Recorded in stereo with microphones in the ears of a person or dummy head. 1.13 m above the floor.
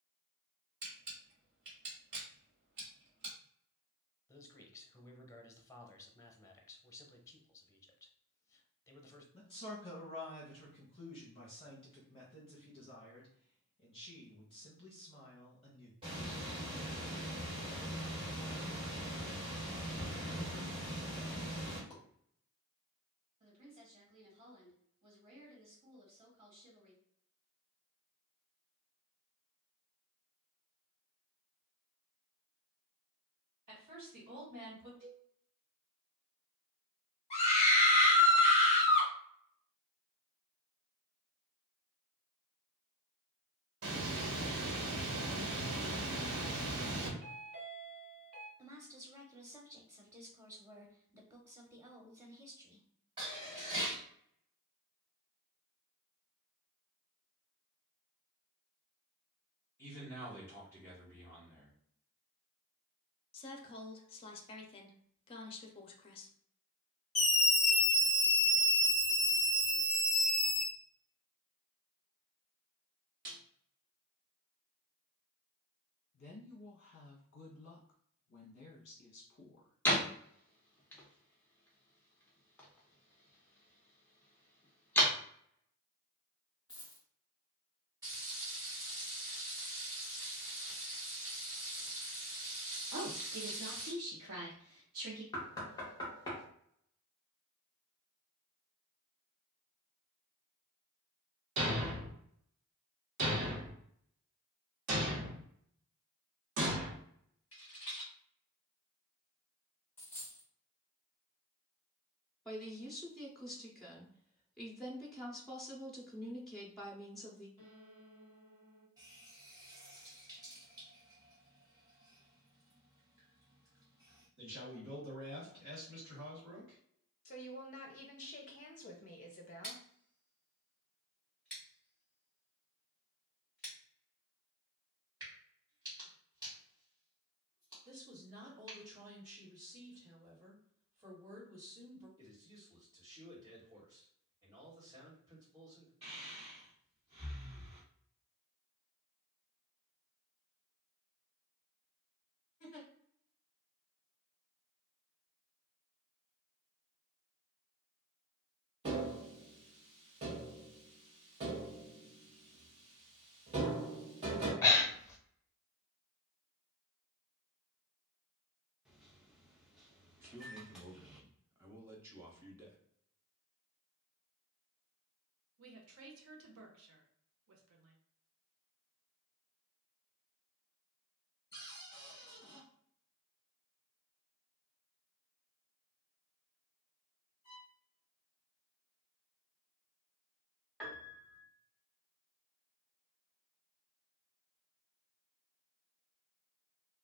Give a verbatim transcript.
Those Greeks, whom we regard as the fathers of mathematics, were simply pupils of Egypt. They were the first... Let Sarka arrive at her conclusion by scientific methods if he desired, and she would simply smile anew. The Princess Jacqueline of Holland was reared in the school of so-called chivalry. At first, the old man put... The master's regular subjects of discourse were the books of the odes and history. Even now they talk together beyond there. Serve cold, sliced very thin, garnished with watercress. Then you will have good luck when theirs is poor. It is not he, she cried, shrinking. By the use of the acousticon, it then becomes possible to communicate by means of the Then shall we build the raft? Asked Mister Hosbrook. So you will not even shake hands with me, Isabel? This was not all the triumph she received, however, for word was soon brought. It is useless to shoe a dead horse, and all the sound principles and... If you'll make them over to me, I will let you off your debt. We have traced her to Berkshire, whispered Lane.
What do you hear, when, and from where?
0.8 s a camera shutter: 35° right (ahead or behind), 1.1 m
4.3 s a man speaking: 15° left (ahead or behind), 0.7 m
9.3 s a man speaking: 30° left (ahead or behind), 1.4 m
16.0 s a hiss: 25° right (ahead or behind), 1.6 m
21.9 s a pop: 10° left (ahead or behind), 1.3 m
23.4 s a woman speaking: 25° right (ahead or behind), 1.9 m
33.7 s a woman speaking: 30° right (ahead or behind), 1.8 m
35.0 s a cowbell: 30° right (ahead or behind), 1.4 m
37.3 s a scream: 30° left (ahead or behind), 0.9 m
43.8 s a hiss: 70° right (ahead or behind), 1.3 m
47.2 s a chime: 80° right, 1.5 m
48.6 s a woman speaking: 10° right (ahead or behind), 0.6 m
53.2 s dishes clattering: 25° right (ahead or behind), 1.7 m
59.8 s a man speaking: 10° left (ahead or behind), 1.2 m
63.3 s a woman speaking: 30° left (ahead or behind), 0.5 m
67.2 s a scream: 35° left (ahead or behind), 0.5 m
73.2 s a snare drum: 35° right (ahead or behind), 0.8 m
76.1 s a woman speaking: 55° left (ahead or behind), 0.8 m
79.8 s a door slam: 10° left (ahead or behind), 0.7 m
86.7 s a dropped coin: 5° right (ahead or behind), 0.6 m
88.0 s frying: 15° right (ahead or behind), 1.6 m
92.9 s a woman speaking: 65° right (ahead or behind), 0.7 m
95.3 s knocking: 20° left (ahead or behind), 0.9 m
101.6 s a thud: 50° right (ahead or behind), 1.1 m
107.5 s a rattle: 30° left (ahead or behind), 1.1 m
110.0 s a dropped coin: 10° left (ahead or behind), 1.1 m
112.5 s a woman speaking: centre (ahead or behind), 0.5 m
117.6 s a piano: 20° right (ahead or behind), 1.7 m
119.0 s a running tap: 15° right (ahead or behind), 0.8 m
124.4 s a man speaking: 55° right (ahead or behind), 1.4 m
127.2 s a woman speaking: 35° left (ahead or behind), 0.7 m
129.6 s scissors: 5° left (ahead or behind), 1.0 m
135.2 s a crack: 20° right (ahead or behind), 1.7 m
137.8 s a woman speaking: 15° right (ahead or behind), 1.5 m
142.2 s a man speaking: 20° right (ahead or behind), 1.6 m
146.0 s breathing: 25° right (ahead or behind), 1.4 m
152.6 s a giggle: 40° left (ahead or behind), 0.9 m
158.8 s tapping: 25° right (ahead or behind), 1.0 m
164.6 s breathing: 15° left (ahead or behind), 0.6 m
168.8 s a microwave: centre (ahead or behind), 0.8 m
170.2 s a man speaking: 10° right (ahead or behind), 0.6 m
175.6 s a woman speaking: 80° right, 0.8 m
181.5 s a cupboard door: 20° left (ahead or behind), 1.0 m
187.4 s a violin: 20° left (ahead or behind), 1.0 m
190.8 s a piano: centre (ahead or behind), 1.0 m